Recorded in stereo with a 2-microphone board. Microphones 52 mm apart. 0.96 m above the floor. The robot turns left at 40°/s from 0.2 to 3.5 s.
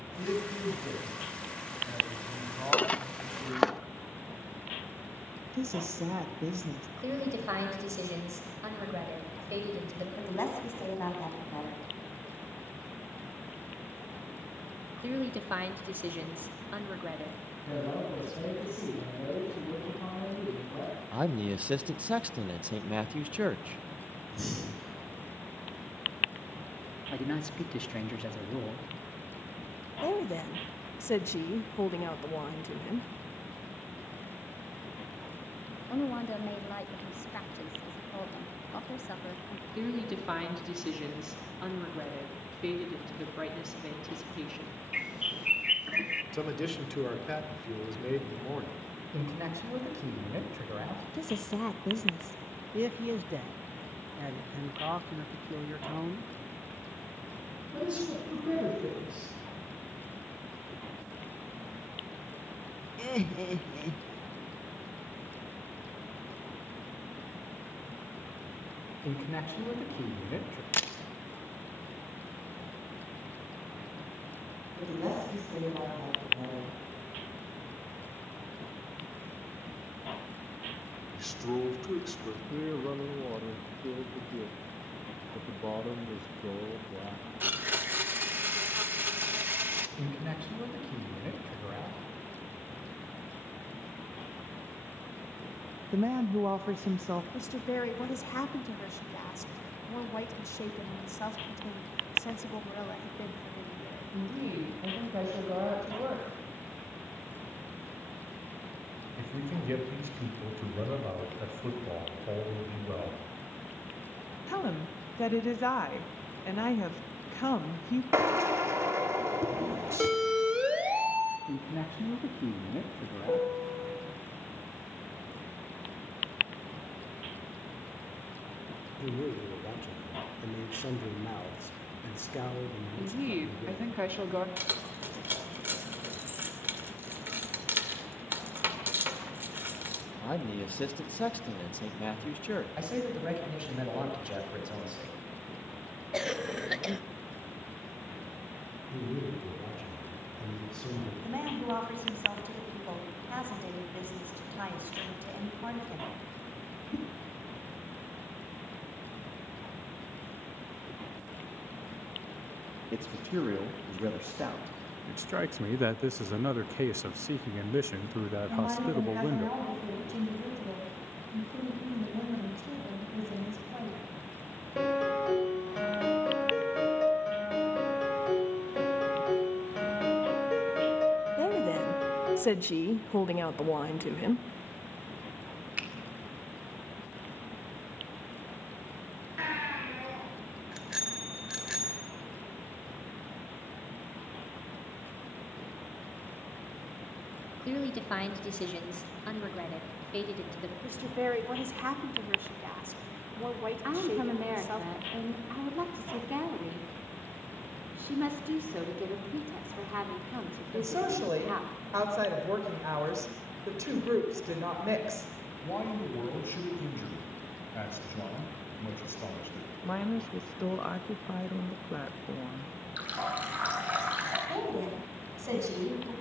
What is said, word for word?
This is sad business. Clearly defined decisions, unregretted, faded into the The less we say about that, the better. Clearly defined decisions, unregretted. I'm the assistant sexton at Saint Matthew's Church. I do not speak to strangers as a rule. Oh, then, said she, holding out the wine to him. Onuwanda made light of his scratches, as he called them, after supper. Clearly defined decisions, unregretted, faded into the brightness of anticipation. Some addition to our cabin fuel was made in the morning. In connection with the key unit, trigger out. This is sad business. If he is dead, added Pencroft in a peculiar tone. Let's look for better things. In connection with the key unit, the less we say about that, the better. He strove to express clear running water filled the ditch, but the bottom was dull black. In connection with the key unit, trigger out. The man who offers himself. Mister Barry, what has happened to her, she gasped, more white and shaken than the self-contained, sensible Marilla had been for many years. Indeed, I think I shall go out to work. If we can get these people to run about at football, all will be well. Tell him that it is I, and I have come. He... In connection with the key unit, trigger out. He knew we were watching him, and made sundry mouths, and scowled in the midst Indeed, of I think I shall go... I'm the assistant sexton at Saint Matthew's Church. I say that the recognition meant a lot to Jeff for its own sake. He knew we were watching him, and made sundry... The man who offers himself to the people hasn't any business to tie a string to any part of him. Its material is rather stout. It strikes me that this is another case of seeking admission through that and hospitable not even window. All for each individual, including even the women and children, was in his plight. There then, said she, holding out the wine to him. Clearly defined decisions, unregretted, faded into the... Mister Barry, what has happened to her, she gasped, more white and shaken. I'm from America, self- and I would like to see the gallery. She must do so to give a pretext for having come to visit. And socially, outside of working hours, the two groups did not mix. Why in the world should it injure me? Asked John, much astonished at it. Miners were still occupied on the platform. Oh, then, said she.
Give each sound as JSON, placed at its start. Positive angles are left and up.
{"t": 0.2, "sound": "a man speaking", "azimuth_deg": 95, "distance_m": 6.0}
{"t": 2.7, "sound": "dishes clattering", "side_deg": 35, "distance_m": 0.5}
{"t": 5.5, "sound": "a woman speaking", "side_deg": -65, "distance_m": 1.6}
{"t": 7.0, "sound": "a woman speaking", "side_deg": -75, "distance_m": 5.0}
{"t": 10.2, "sound": "a woman speaking", "side_deg": 50, "distance_m": 5.5}
{"t": 15.0, "sound": "a woman speaking", "side_deg": -40, "distance_m": 2.0}
{"t": 17.7, "sound": "a man speaking", "side_deg": 45, "distance_m": 6.5}
{"t": 21.1, "sound": "a man speaking", "side_deg": -30, "distance_m": 0.7}
{"t": 24.3, "sound": "breathing", "side_deg": 0, "distance_m": 7.0}
{"t": 27.1, "sound": "a man speaking", "side_deg": 20, "distance_m": 2.0}
{"t": 30.0, "sound": "a woman speaking", "side_deg": 55, "distance_m": 0.9}
{"t": 35.9, "sound": "a woman speaking", "side_deg": 50, "distance_m": 1.3}
{"t": 39.7, "sound": "a woman speaking", "side_deg": -15, "distance_m": 2.5}
{"t": 44.9, "sound": "a bird", "side_deg": -20, "distance_m": 1.3}
{"t": 46.3, "sound": "a man speaking", "side_deg": 5, "distance_m": 3.5}
{"t": 49.1, "sound": "a man speaking", "side_deg": -75, "distance_m": 3.5}
{"t": 51.1, "sound": "a woman speaking", "side_deg": 10, "distance_m": 0.8}
{"t": 52.7, "sound": "a man speaking", "side_deg": -45, "distance_m": 0.6}
{"t": 57.7, "sound": "a woman speaking", "side_deg": -20, "distance_m": 9.5}
{"t": 63.0, "sound": "laughter", "side_deg": 20, "distance_m": 0.6}
{"t": 69.0, "sound": "a man speaking", "side_deg": 50, "distance_m": 3.5}
{"t": 70.7, "sound": "a camera shutter", "side_deg": 45, "distance_m": 1.2}
{"t": 74.8, "sound": "a woman speaking", "side_deg": -80, "distance_m": 8.0}
{"t": 81.1, "sound": "a man speaking", "side_deg": 5, "distance_m": 3.0}
{"t": 82.5, "sound": "a man speaking", "side_deg": -20, "distance_m": 1.2}
{"t": 87.4, "sound": "a blender", "side_deg": -45, "distance_m": 1.1}
{"t": 90.0, "sound": "a man speaking", "side_deg": -25, "distance_m": 4.0}
{"t": 95.9, "sound": "a woman speaking", "side_deg": -55, "distance_m": 0.7}
{"t": 97.3, "sound": "a woman speaking", "side_deg": 70, "distance_m": 1.9}
{"t": 104.1, "sound": "a woman speaking", "side_deg": -80, "distance_m": 4.0}
{"t": 109.2, "sound": "a man speaking", "side_deg": -50, "distance_m": 5.5}
{"t": 114.5, "sound": "a woman speaking", "side_deg": 65, "distance_m": 1.5}
{"t": 118.1, "sound": "a drill", "side_deg": -70, "distance_m": 2.5}
{"t": 120.0, "sound": "a siren", "side_deg": 0, "distance_m": 2.5}
{"t": 121.5, "sound": "a man speaking", "side_deg": 50, "distance_m": 2.0}
{"t": 123.3, "sound": "a piano", "side_deg": 85, "distance_m": 3.0}
{"t": 129.0, "sound": "a man speaking", "side_deg": 50, "distance_m": 2.0}
{"t": 133.0, "sound": "a woman speaking", "side_deg": -40, "distance_m": 2.0}
{"t": 134.6, "sound": "keys jangling", "side_deg": -45, "distance_m": 2.0}
{"t": 140.2, "sound": "a man speaking", "side_deg": 30, "distance_m": 1.8}
{"t": 142.8, "sound": "a man speaking", "side_deg": -25, "distance_m": 6.0}
{"t": 146.1, "sound": "a cough", "side_deg": -10, "distance_m": 0.7}
{"t": 148.9, "sound": "a man speaking", "side_deg": 15, "distance_m": 9.5}
{"t": 151.2, "sound": "a woman speaking", "side_deg": -40, "distance_m": 5.0}
{"t": 156.9, "sound": "a whoosh", "side_deg": 60, "distance_m": 5.0}
{"t": 162.9, "sound": "a man speaking", "side_deg": -50, "distance_m": 1.9}
{"t": 165.1, "sound": "a man speaking", "side_deg": -65, "distance_m": 0.6}
{"t": 168.5, "sound": "a woman speaking", "side_deg": -70, "distance_m": 7.0}
{"t": 174.8, "sound": "a piano", "side_deg": 0, "distance_m": 4.5}
{"t": 181.4, "sound": "a woman speaking", "side_deg": 45, "distance_m": 0.9}
{"t": 185.8, "sound": "a finger snap", "side_deg": -35, "distance_m": 2.0}
{"t": 189.4, "sound": "a baby crying", "side_deg": -60, "distance_m": 9.0}
{"t": 190.7, "sound": "a bicycle bell", "side_deg": -15, "distance_m": 3.0}
{"t": 197.6, "sound": "a woman speaking", "side_deg": 25, "distance_m": 1.6}
{"t": 200.8, "sound": "a woman speaking", "side_deg": -45, "distance_m": 2.0}
{"t": 203.8, "sound": "a woman speaking", "side_deg": -45, "distance_m": 2.5}
{"t": 210.7, "sound": "a woman speaking", "side_deg": -80, "distance_m": 4.0}
{"t": 215.6, "sound": "a man speaking", "side_deg": 45, "distance_m": 5.0}
{"t": 219.8, "sound": "a woman speaking", "side_deg": 20, "distance_m": 0.9}
{"t": 223.0, "sound": "a running tap", "side_deg": -30, "distance_m": 7.0}
{"t": 224.5, "sound": "a woman speaking", "side_deg": -75, "distance_m": 7.5}